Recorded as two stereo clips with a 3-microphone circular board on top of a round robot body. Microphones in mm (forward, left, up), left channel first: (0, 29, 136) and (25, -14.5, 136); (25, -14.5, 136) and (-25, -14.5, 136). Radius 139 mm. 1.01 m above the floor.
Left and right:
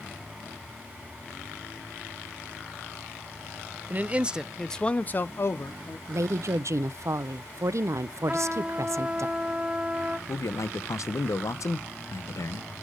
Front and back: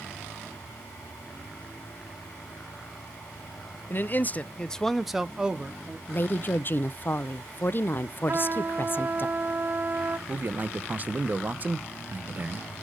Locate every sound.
3.9 s a man speaking: 20° right, 0.7 m; by 6.0 s 120° left, 1.0 m
6.1 s a woman speaking: 45° right, 0.5 m
8.3 s a trumpet: 130° right, 1.1 m
10.3 s a man speaking: 125° left, 0.8 m